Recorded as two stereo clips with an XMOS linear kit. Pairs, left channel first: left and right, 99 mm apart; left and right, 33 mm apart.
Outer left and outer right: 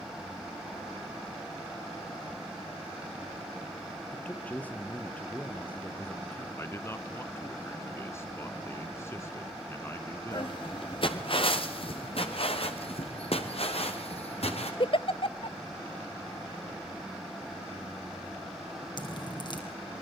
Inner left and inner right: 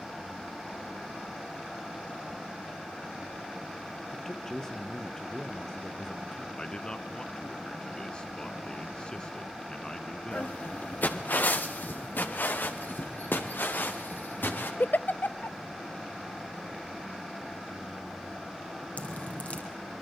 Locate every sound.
4.1 s a man speaking: 15° left (ahead or behind), 3 m
6.6 s a man speaking: 25° left (ahead or behind), 1.3 m
10.3 s footsteps: 50° left (ahead or behind), 3 m; by 14.7 s 75° left (ahead or behind), 5 m
14.8 s a giggle: 60° left (ahead or behind), 0.6 m
19.0 s dripping: 45° left (ahead or behind), 4.5 m